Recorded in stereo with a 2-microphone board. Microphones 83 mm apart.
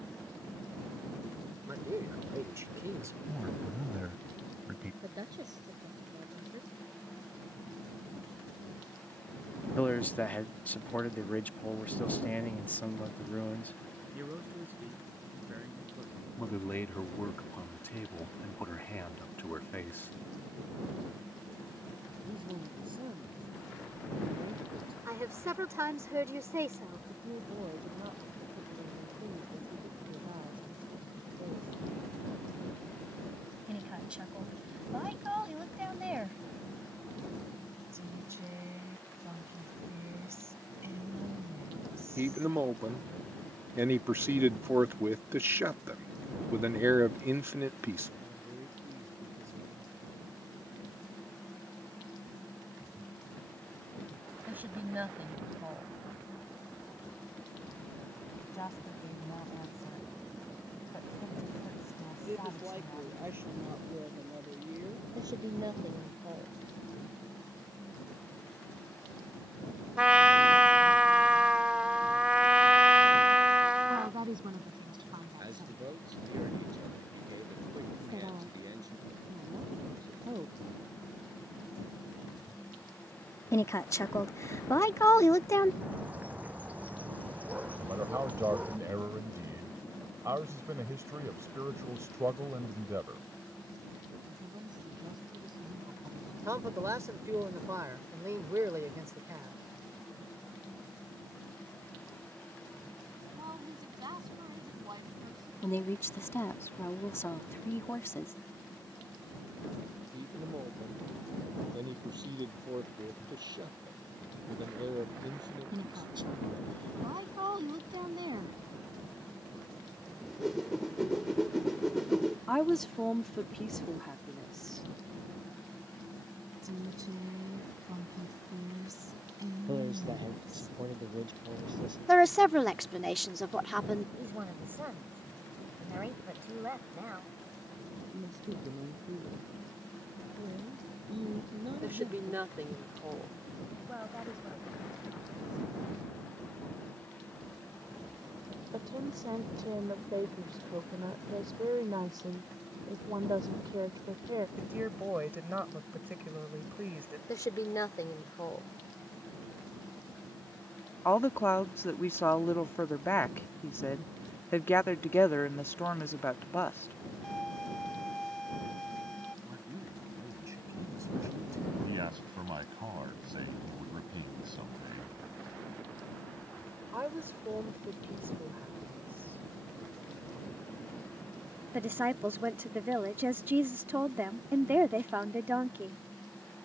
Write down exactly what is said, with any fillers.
Малює речки з What? Another repeat. Подача що там ладно. Pillars that had supported the ridgepole were still standing in some of the ruins. He rose to his feet, bearing his foot. Mother laid her work upon the table and put her hand up to her face. I have several times heard you say so. The new boy did not particularly pleased when he did to arrive. And he kind of chuckled. Michael, you look down there. D J, Funky Fierce, and keeping them open, and he proceeded forthwith to shut them with an air of infinite peace. There should be nothing to call. Jasper gave no answer, but Prince Kurt still savagely likely I shall not live another year. There should be nothing to call. Well, that is one of the things to find out. As the boats neared each other, gave a quick hand to the engine. Oh. Minnicott chuckled. By golly, look down. No matter how dark an error indeed, ours has been a history of spiritual struggle and endeavor. Tom put the last of the fuel in the fire and leaned wearily against the cab. When they reached the steps, Raoul saw three horses. Keeping them open, then he proceeded forthwith to shut them with an air of infinite peace. Michael, you look down there. I was formed for peaceful happiness. D J, Funky Fierce, pillars that had supported the ridgepole. There are several explanations of what happened. He's one of the sons. There ain't but two left now. There should be nothing in coal. Well, that is what it is. A ten cent tin of baker's coconut does very nicely if one doesn't care to prepare. The dear boy did not look particularly pleased. There should be nothing in coal. All the clouds that we saw a little further back, he said, have gathered together and the storm is about to bust. He asked for my card, saying he would repay me someday. I was formed for peaceful happiness. The disciples went to the village as Jesus told them, and there they found a donkey.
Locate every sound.
1.6 s a man speaking: 35° right (ahead or behind)
3.3 s a man speaking: 15° right (ahead or behind)
5.0 s a woman speaking: 50° right (ahead or behind)
9.8 s a man speaking: 20° left (ahead or behind)
14.1 s a man speaking: 25° right (ahead or behind)
16.4 s a man speaking: 25° left (ahead or behind)
22.3 s a woman speaking: 85° right
25.1 s a woman speaking: 35° right (ahead or behind)
27.1 s a woman speaking: 90° right
33.7 s a woman speaking: 15° right (ahead or behind)
37.9 s a woman speaking: 30° right (ahead or behind)
42.2 s a man speaking: 30° right (ahead or behind)
48.2 s a man speaking: 35° right (ahead or behind)
54.5 s a woman speaking: 20° right (ahead or behind)
58.5 s a woman speaking: 40° left (ahead or behind)
62.2 s a woman speaking: 30° right (ahead or behind)
65.2 s a woman speaking: 50° right (ahead or behind)
70.0 s a trumpet: 15° right (ahead or behind)
73.9 s a woman speaking: 70° right (ahead or behind)
75.4 s a man speaking: 50° right (ahead or behind)
78.0 s a woman speaking: 55° right (ahead or behind)
83.5 s a woman speaking: 35° left (ahead or behind)
85.8 s a bird: 20° right (ahead or behind)
87.8 s a man speaking: 40° right (ahead or behind)
94.3 s a man speaking: 65° right (ahead or behind)
96.5 s a man speaking: 40° right (ahead or behind)
103.3 s a woman speaking: 60° right (ahead or behind)
105.6 s a woman speaking: 30° left (ahead or behind)
110.1 s a man speaking: 60° right (ahead or behind)
115.7 s a woman speaking: 65° right (ahead or behind)
120.2 s a whoosh: 5° right (ahead or behind)
122.5 s a woman speaking: 5° left (ahead or behind)
126.6 s a woman speaking: 45° right (ahead or behind)
129.7 s a man speaking: 65° right (ahead or behind)
132.1 s a woman speaking: centre (ahead or behind)
134.2 s a woman speaking: 25° right (ahead or behind)
138.1 s a man speaking: 45° right (ahead or behind)
140.4 s a man speaking: 80° right
141.8 s a woman speaking: 25° right (ahead or behind)
143.9 s a woman speaking: 10° right (ahead or behind)
148.7 s a woman speaking: 60° right (ahead or behind)
154.6 s a woman speaking: 25° right (ahead or behind)
157.3 s a woman speaking: 40° left (ahead or behind)
161.1 s a woman speaking: 30° left (ahead or behind)
167.2 s a violin: 10° left (ahead or behind)
169.4 s a man speaking: 40° right (ahead or behind)
171.8 s a man speaking: 75° right (ahead or behind)
176.9 s a woman speaking: 25° right (ahead or behind)
181.7 s a woman speaking: 25° right (ahead or behind)